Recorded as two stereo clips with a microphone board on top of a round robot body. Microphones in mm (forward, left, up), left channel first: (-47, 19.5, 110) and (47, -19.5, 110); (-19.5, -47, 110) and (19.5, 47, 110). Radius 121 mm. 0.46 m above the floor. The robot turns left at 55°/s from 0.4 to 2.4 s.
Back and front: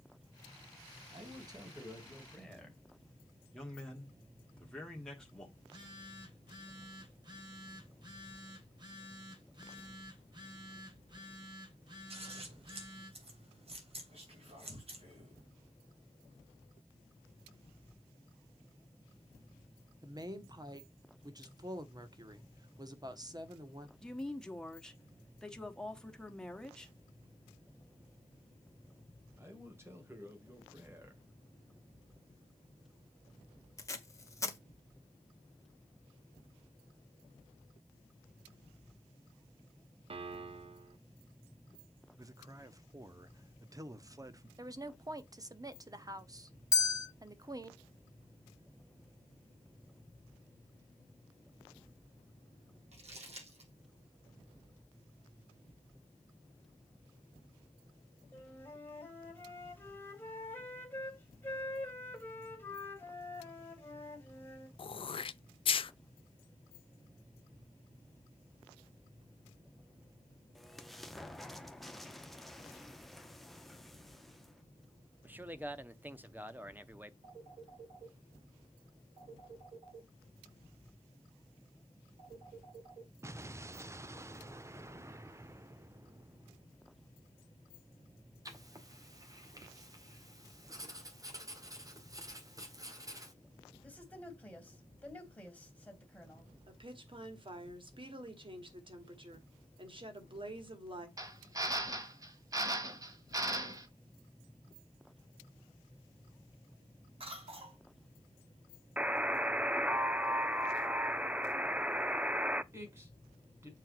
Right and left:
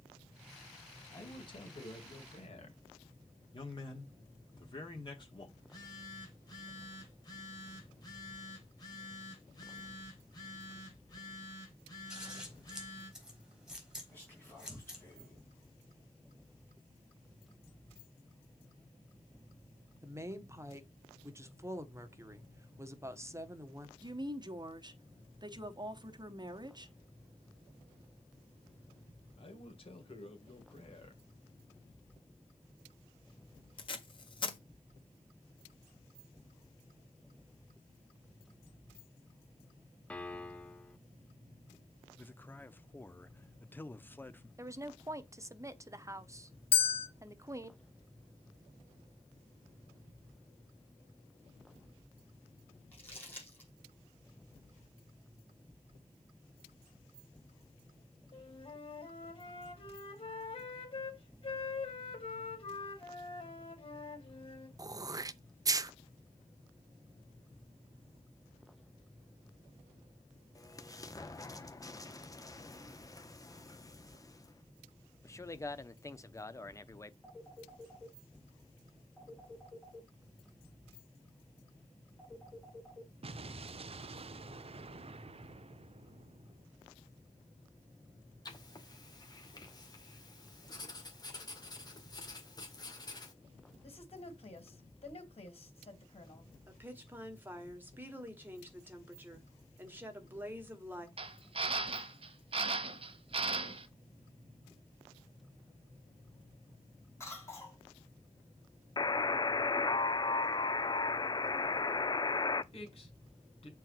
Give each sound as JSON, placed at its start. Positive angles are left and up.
{"t": 1.1, "sound": "a man speaking", "azimuth_deg": -50, "distance_m": 2.5}
{"t": 3.5, "sound": "a man speaking", "azimuth_deg": -120, "distance_m": 1.9}
{"t": 5.6, "sound": "a phone buzzing", "azimuth_deg": -65, "distance_m": 3.5}
{"t": 12.1, "sound": "scissors", "azimuth_deg": -15, "distance_m": 3.5}
{"t": 14.1, "sound": "whispering", "azimuth_deg": -40, "distance_m": 4.0}
{"t": 20.0, "sound": "a woman speaking", "azimuth_deg": 10, "distance_m": 1.4}
{"t": 24.0, "sound": "a woman speaking", "azimuth_deg": 75, "distance_m": 1.4}
{"t": 29.4, "sound": "a man speaking", "azimuth_deg": -90, "distance_m": 2.5}
{"t": 33.8, "sound": "tape being pulled", "azimuth_deg": -145, "distance_m": 1.6}
{"t": 40.1, "sound": "a piano", "azimuth_deg": -35, "distance_m": 0.8}
{"t": 42.2, "sound": "a man speaking", "azimuth_deg": -50, "distance_m": 0.9}
{"t": 44.6, "sound": "a woman speaking", "azimuth_deg": 15, "distance_m": 1.0}
{"t": 46.7, "sound": "a bell", "azimuth_deg": -145, "distance_m": 0.9}
{"t": 52.9, "sound": "crumpling", "azimuth_deg": -40, "distance_m": 5.5}
{"t": 58.3, "sound": "a flute", "azimuth_deg": -135, "distance_m": 2.5}
{"t": 64.8, "sound": "throat clearing", "azimuth_deg": 125, "distance_m": 0.5}
{"t": 70.5, "sound": "an explosion", "azimuth_deg": -115, "distance_m": 1.1}
{"t": 75.2, "sound": "a man speaking", "azimuth_deg": -80, "distance_m": 0.9}
{"t": 77.2, "sound": "a phone ringing", "azimuth_deg": -45, "distance_m": 5.5}
{"t": 83.2, "sound": "an explosion", "azimuth_deg": 40, "distance_m": 0.5}
{"t": 88.5, "sound": "writing", "azimuth_deg": -70, "distance_m": 2.0}
{"t": 93.8, "sound": "a woman speaking", "azimuth_deg": -125, "distance_m": 2.5}
{"t": 96.7, "sound": "a woman speaking", "azimuth_deg": 0, "distance_m": 2.0}
{"t": 101.2, "sound": "a drill", "azimuth_deg": 35, "distance_m": 1.3}
{"t": 107.2, "sound": "a cough", "azimuth_deg": -50, "distance_m": 4.0}
{"t": 109.0, "sound": "a buzzer", "azimuth_deg": -95, "distance_m": 0.6}
{"t": 112.7, "sound": "a man speaking", "azimuth_deg": -85, "distance_m": 4.0}